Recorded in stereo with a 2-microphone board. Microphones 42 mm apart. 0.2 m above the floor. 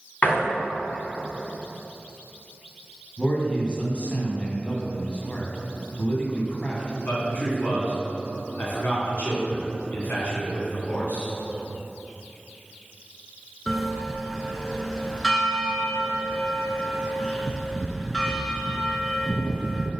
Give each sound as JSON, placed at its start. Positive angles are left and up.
{"t": 0.2, "sound": "a door slam", "side_deg": 40, "distance_m": 1.5}
{"t": 3.2, "sound": "a man speaking", "side_deg": 25, "distance_m": 1.2}
{"t": 7.0, "sound": "a man speaking", "side_deg": 45, "distance_m": 2.0}
{"t": 13.7, "sound": "a bell", "side_deg": 10, "distance_m": 0.7}